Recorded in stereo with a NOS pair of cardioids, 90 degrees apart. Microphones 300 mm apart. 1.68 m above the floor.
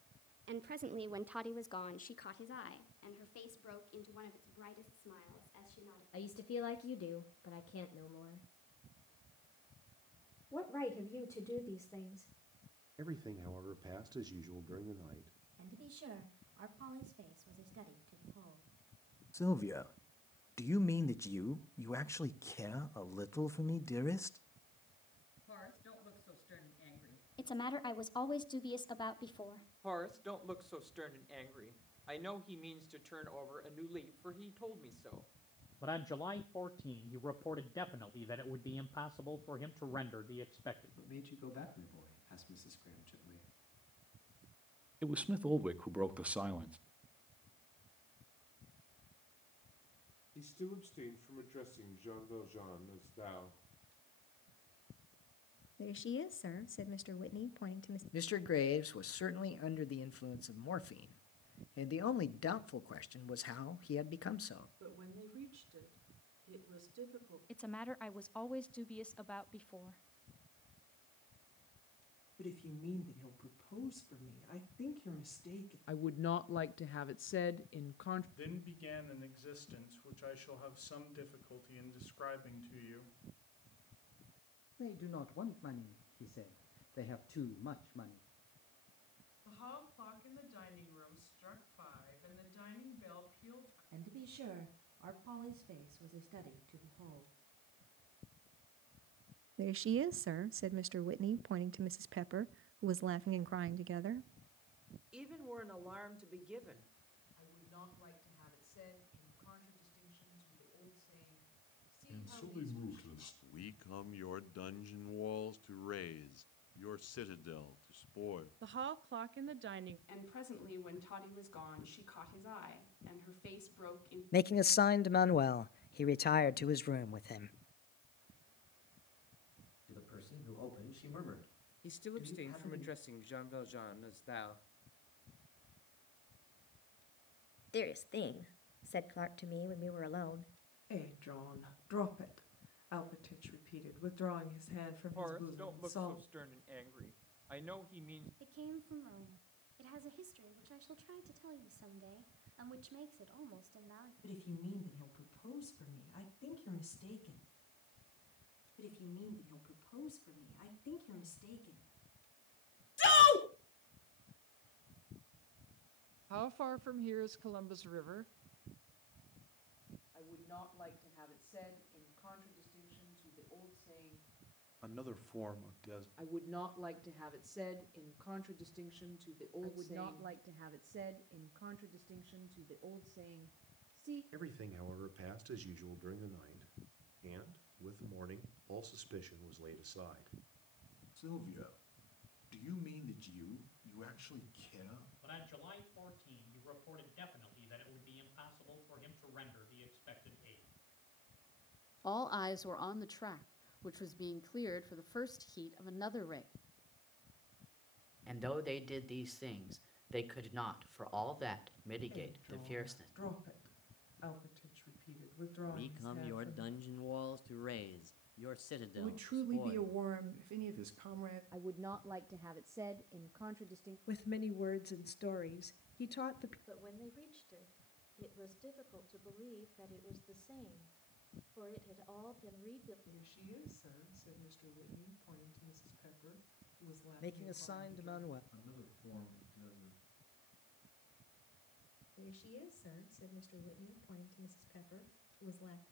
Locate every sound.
0.5 s a woman speaking: 40° right, 1.0 m; by 6.0 s 70° left, 3.5 m
6.1 s a woman speaking: 50° left, 1.3 m
10.5 s a woman speaking: 10° left, 1.8 m
13.0 s a man speaking: 15° right, 1.2 m
15.6 s a woman speaking: 50° right, 3 m
19.3 s a man speaking: 10° left, 0.9 m
25.5 s a woman speaking: 45° left, 7.5 m
27.4 s a woman speaking: 15° left, 1.5 m
29.8 s a woman speaking: straight ahead, 2.0 m
35.8 s a man speaking: 10° left, 0.8 m
41.0 s a man speaking: 55° left, 6 m
45.0 s a man speaking: 5° right, 1.2 m
50.4 s a man speaking: 20° left, 1.7 m
55.8 s a woman speaking: 40° left, 1.1 m
58.1 s a man speaking: 50° left, 1.1 m
64.8 s a woman speaking: 60° right, 3.5 m
67.5 s a woman speaking: 5° left, 0.8 m
72.4 s a woman speaking: 30° left, 2.5 m
75.9 s a woman speaking: 45° left, 0.5 m
78.4 s a man speaking: 50° left, 3 m
84.8 s a man speaking: 45° left, 1.0 m
89.5 s a woman speaking: 55° left, 8 m
93.9 s a woman speaking: 70° right, 1.8 m
99.6 s a woman speaking: 45° right, 0.6 m
105.1 s a woman speaking: 5° right, 3 m
107.4 s a woman speaking: 65° left, 7.5 m
112.1 s a man speaking: 55° left, 4 m
113.4 s a man speaking: 55° left, 0.9 m
118.6 s a woman speaking: 40° right, 0.7 m
120.1 s a woman speaking: 65° left, 3.5 m
124.3 s a man speaking: 30° left, 0.6 m
129.9 s a man speaking: 70° left, 4.5 m
131.8 s a man speaking: 40° left, 1.2 m
137.7 s a woman speaking: 35° left, 0.9 m
140.9 s a woman speaking: 65° left, 1.7 m
145.2 s a woman speaking: 5° right, 1.4 m
148.4 s a woman speaking: 50° right, 1.8 m
154.2 s a woman speaking: 50° left, 4.5 m
158.8 s a woman speaking: 70° left, 7.5 m
163.0 s a shout: 40° left, 3 m
166.3 s a woman speaking: 60° right, 0.6 m
170.1 s a woman speaking: 15° left, 3.5 m
174.8 s a man speaking: straight ahead, 1.5 m
176.2 s a woman speaking: straight ahead, 1.9 m
179.6 s a woman speaking: 40° right, 1.0 m
184.3 s a man speaking: 50° right, 1.9 m
191.2 s a man speaking: 70° left, 2.0 m
195.2 s a man speaking: 70° left, 6 m
202.0 s a woman speaking: 10° left, 0.8 m
208.3 s a man speaking: straight ahead, 2 m
212.1 s a woman speaking: 45° left, 4 m
215.6 s a man speaking: 55° left, 0.9 m
219.0 s a man speaking: 70° right, 1.2 m
221.5 s a woman speaking: 10° right, 0.6 m
224.1 s a woman speaking: 35° left, 1.5 m
226.7 s a woman speaking: 5° left, 2.5 m
233.1 s a woman speaking: 65° left, 5 m
237.2 s a man speaking: 35° left, 0.7 m
238.5 s a man speaking: 60° left, 6 m
242.2 s a woman speaking: 50° left, 5 m